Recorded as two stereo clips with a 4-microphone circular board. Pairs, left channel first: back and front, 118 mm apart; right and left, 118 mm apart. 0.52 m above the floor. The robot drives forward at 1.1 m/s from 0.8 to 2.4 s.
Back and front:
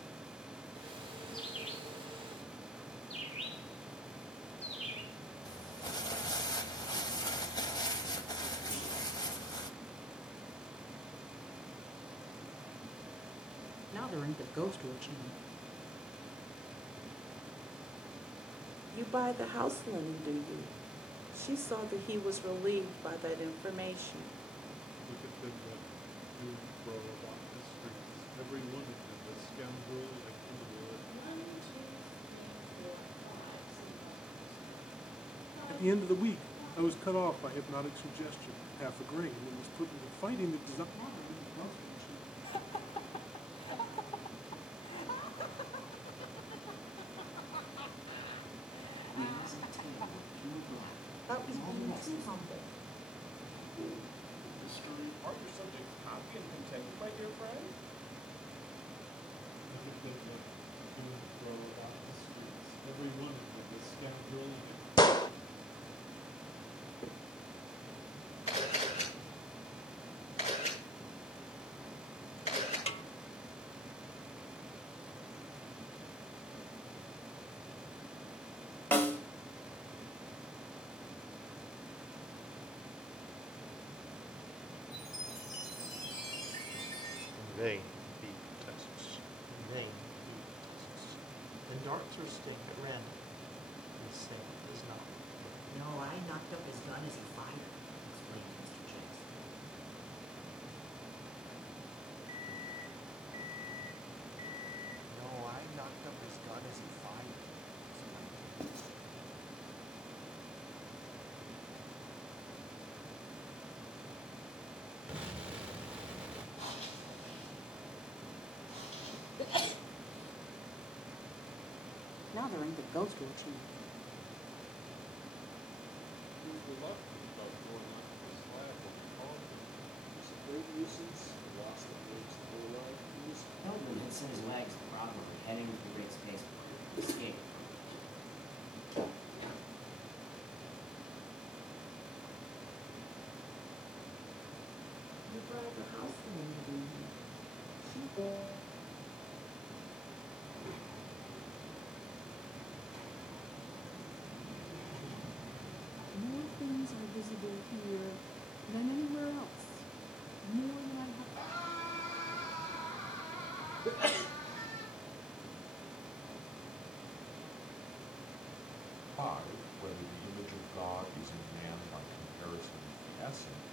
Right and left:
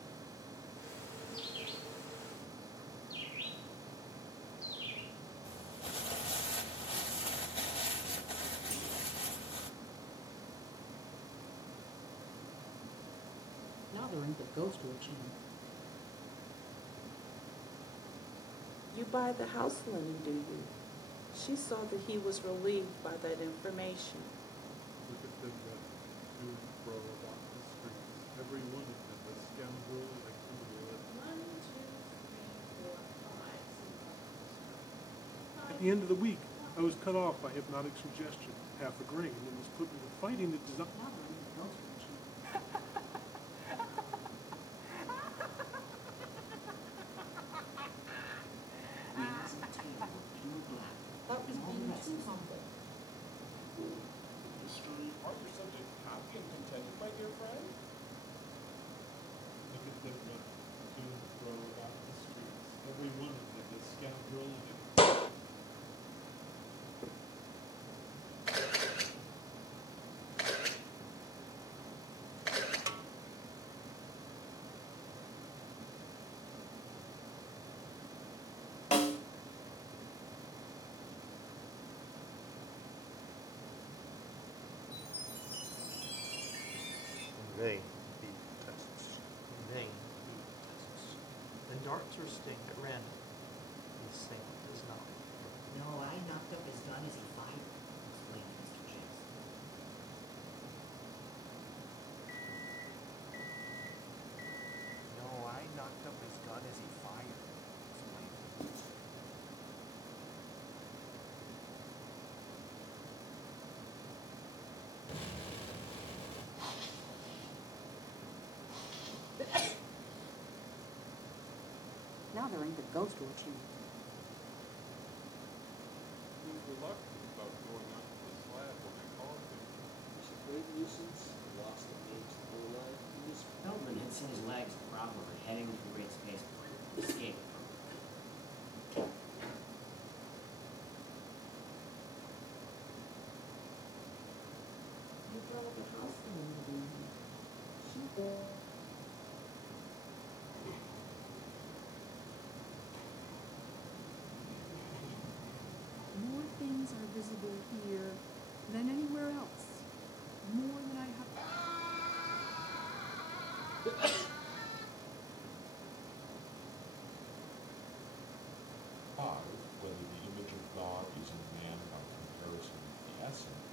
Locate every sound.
1.3 s a bird: 135° right, 2 m; by 5.1 s 150° right, 3 m
5.5 s crumpling: 125° right, 0.8 m
8.7 s a clunk: 130° right, 8.5 m
13.9 s a woman speaking: 90° left, 1.8 m
18.9 s a woman speaking: 60° right, 0.9 m
25.1 s a man speaking: 100° left, 1.0 m
31.1 s a woman speaking: 165° left, 7.5 m
35.7 s a man speaking: 150° right, 0.6 m
41.0 s a woman speaking: 125° right, 4 m
42.4 s laughter: 165° left, 1.3 m
49.1 s a man speaking: 125° right, 3.5 m
51.3 s a woman speaking: 120° left, 1.7 m
53.5 s a man speaking: 140° left, 4 m
55.2 s a man speaking: 85° right, 2.5 m
59.7 s a man speaking: 130° right, 9 m
65.0 s a gunshot: 125° right, 0.7 m
67.0 s a crack: 145° left, 1.2 m
68.5 s a camera shutter: straight behind, 7.5 m
72.9 s a snare drum: 150° left, 0.7 m
78.9 s a snare drum: 105° right, 2 m
84.9 s a chime: 120° right, 9 m
87.4 s a man speaking: 75° left, 0.8 m
89.5 s a man speaking: 50° right, 1.3 m
95.7 s a man speaking: 95° right, 6 m
102.3 s an alarm clock: straight behind, 6 m
105.1 s a man speaking: 35° right, 1.0 m
108.6 s writing: 100° right, 2.0 m
115.1 s an explosion: 75° right, 1.8 m
116.5 s breathing: 175° left, 5 m
119.4 s a sneeze: 155° left, 1.6 m
122.3 s a woman speaking: 135° left, 1.0 m
126.4 s a man speaking: 160° left, 1.7 m
130.1 s a man speaking: 120° right, 9 m
133.6 s a man speaking: 120° right, 4 m
136.6 s dishes clattering: 160° left, 5 m
138.9 s a door slam: 120° right, 7.5 m
145.3 s a woman speaking: 70° right, 5.5 m
148.2 s a piano: 100° right, 0.6 m
150.4 s a child speaking: 85° right, 2 m
156.1 s a woman speaking: 175° left, 1.0 m
161.3 s a scream: 125° right, 8.5 m
163.8 s a sneeze: 115° right, 1.7 m
169.2 s a man speaking: 120° left, 2.5 m